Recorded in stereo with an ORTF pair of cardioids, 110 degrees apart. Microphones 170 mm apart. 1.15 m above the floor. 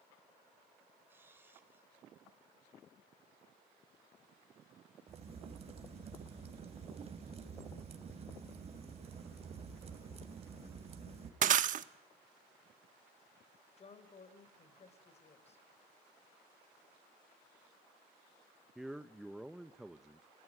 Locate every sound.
1.1 s a camera shutter: 10° right, 3.5 m
5.1 s a crack: 35° right, 3 m
11.4 s breaking glass: 50° right, 1.3 m
13.8 s a woman speaking: 40° left, 4.5 m
18.8 s a man speaking: straight ahead, 0.9 m